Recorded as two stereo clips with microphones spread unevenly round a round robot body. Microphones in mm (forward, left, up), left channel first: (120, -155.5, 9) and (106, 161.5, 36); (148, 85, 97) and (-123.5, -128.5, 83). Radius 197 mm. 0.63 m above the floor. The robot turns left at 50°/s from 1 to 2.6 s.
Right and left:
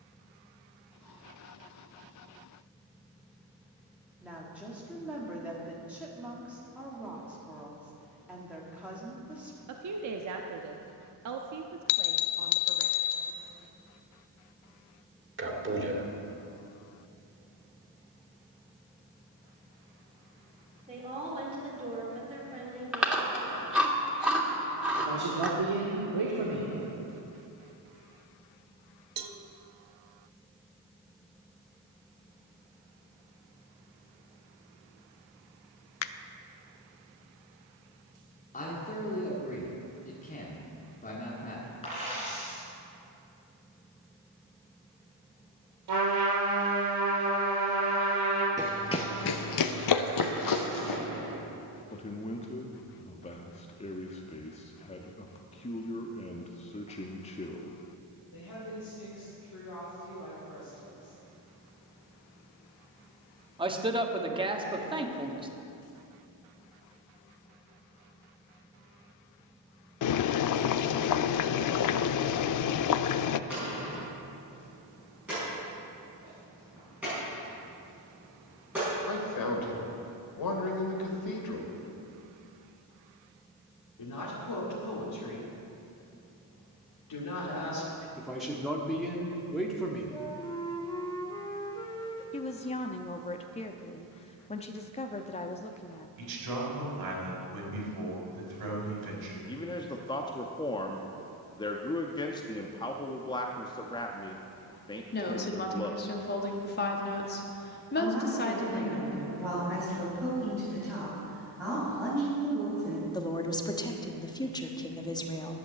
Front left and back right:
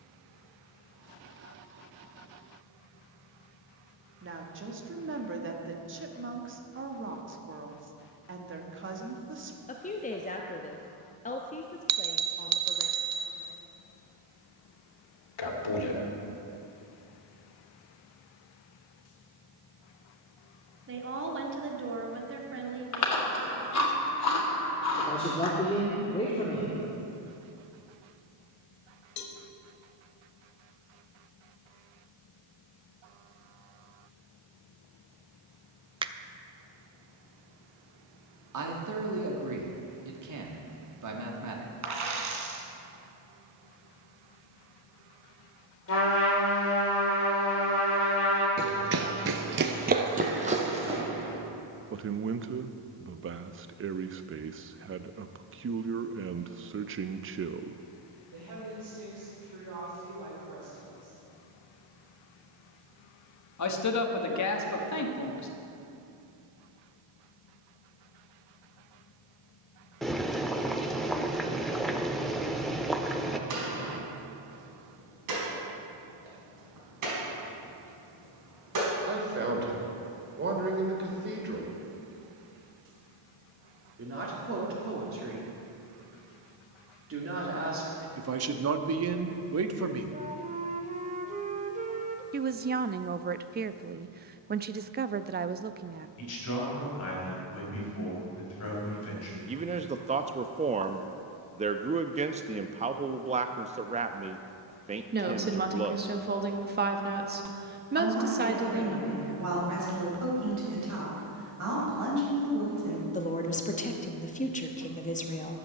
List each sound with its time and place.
4.2 s a woman speaking: 175° right, 1.5 m
9.7 s a woman speaking: 105° left, 0.7 m
11.9 s a bell: 95° right, 0.6 m
15.4 s a man speaking: 40° left, 2 m
20.9 s a woman speaking: 170° left, 1.7 m
22.9 s chewing: 5° left, 2 m
25.0 s a man speaking: 115° left, 1.4 m
29.2 s a cowbell: 85° left, 0.9 m
36.0 s a finger snap: 70° right, 0.5 m
38.5 s a man speaking: 150° right, 1.6 m
41.8 s a dropped coin: 165° right, 2.5 m
45.9 s a trumpet: 95° left, 5 m
48.6 s running footsteps: 160° left, 0.7 m; by 51.0 s 70° right, 2 m
51.9 s a man speaking: 135° right, 0.6 m
58.3 s a woman speaking: 120° right, 3 m
63.6 s a man speaking: 15° left, 1.4 m
70.0 s boiling: 50° right, 0.5 m
73.5 s hammering: straight behind, 5 m
79.0 s a man speaking: 85° right, 2.5 m
84.0 s a woman speaking: 95° right, 2.0 m
88.2 s a man speaking: 175° right, 1.0 m
90.1 s a flute: 130° right, 1.1 m
92.3 s a woman speaking: 120° right, 0.5 m
96.2 s a man speaking: 85° left, 4 m
99.5 s a man speaking: 120° right, 0.6 m
105.1 s a woman speaking: 105° right, 1.2 m
108.0 s a woman speaking: 175° left, 4.5 m
113.1 s a woman speaking: 25° right, 1.3 m